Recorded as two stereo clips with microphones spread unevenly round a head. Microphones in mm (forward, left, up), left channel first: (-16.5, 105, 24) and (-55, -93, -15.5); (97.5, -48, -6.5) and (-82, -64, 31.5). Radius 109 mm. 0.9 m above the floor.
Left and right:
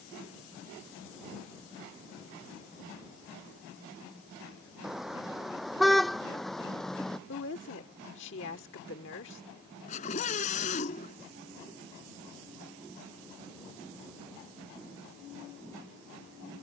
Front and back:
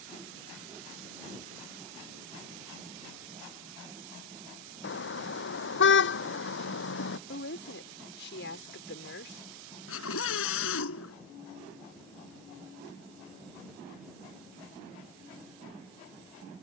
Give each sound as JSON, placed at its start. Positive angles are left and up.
{"t": 4.8, "sound": "a car horn", "azimuth_deg": -10}
{"t": 7.3, "sound": "a woman speaking", "azimuth_deg": 35}
{"t": 9.9, "sound": "a scream", "azimuth_deg": 20}